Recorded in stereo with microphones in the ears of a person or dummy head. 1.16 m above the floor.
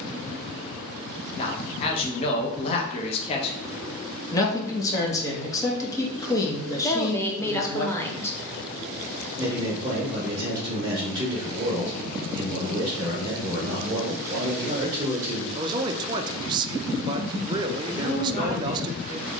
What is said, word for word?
Now, as you know, laughter is catchy. Nothing concerns him except to keep clean the sheep. Then they made up the mind. Maybe they play by the attempt to imagine two different worlds, in one of which there are men who are not mortal, while in the other two are two. I was only twenty, you see, but really, there was no one else to begin.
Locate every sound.
1.4 s a man speaking: 30° left (ahead or behind), 0.8 m
4.3 s a man speaking: 20° left (ahead or behind), 1.5 m
6.8 s a woman speaking: 10° left (ahead or behind), 0.6 m
9.4 s a man speaking: 20° right (ahead or behind), 1.5 m
15.6 s a man speaking: 25° right (ahead or behind), 0.5 m
17.9 s a woman speaking: 30° left (ahead or behind), 1.4 m